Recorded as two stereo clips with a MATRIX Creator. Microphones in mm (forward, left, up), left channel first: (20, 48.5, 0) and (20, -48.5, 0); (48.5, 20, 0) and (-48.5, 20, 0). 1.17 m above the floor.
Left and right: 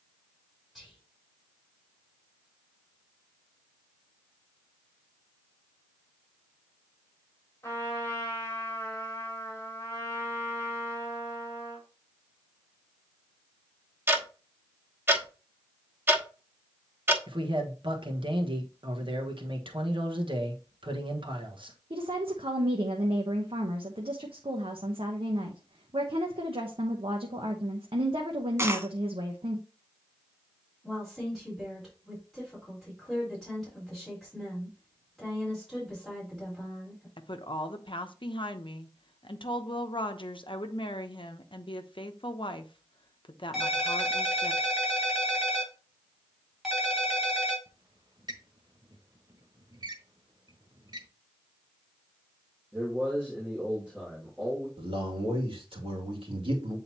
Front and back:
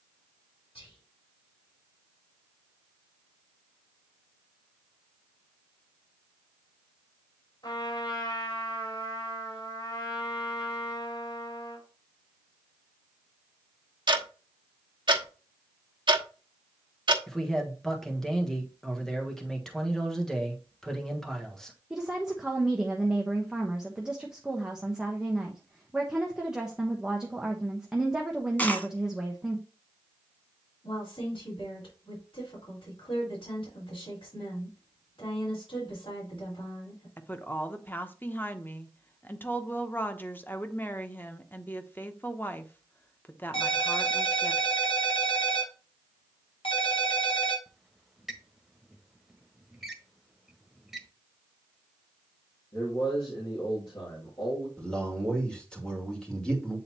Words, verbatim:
If we had Buck and Dandy over there, we could make twenty dollars a day putting in piles. He decided to call a meeting of the neighboring farmers at the district schoolhouse on Saturday night, where Kenneth could address them with logical arguments and endeavor to win them over to his way of thinking. While Saint Hubert with difficulty cleared the tent of the Sheikh's men, Diana stood beside the divan. I put all the past behind me and told Will Rogers I would marry him and be a faithful wife, but that my heart was dead. There was in the old time always a long ways to where we can get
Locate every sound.
0.8 s whispering: straight ahead, 4.5 m
7.6 s a trumpet: 25° left, 3.5 m
14.1 s ticking: 155° right, 1.1 m
17.3 s a man speaking: 85° right, 1.4 m
21.9 s a woman speaking: 100° right, 1.0 m
28.6 s a dropped coin: 60° right, 1.2 m
30.8 s a woman speaking: straight ahead, 4 m
37.2 s a woman speaking: 70° left, 0.9 m
43.5 s a ringtone: straight ahead, 4 m
47.7 s a squeak: 95° right, 1.3 m
52.7 s a man speaking: 20° right, 2.5 m
54.8 s a man speaking: 80° right, 2.5 m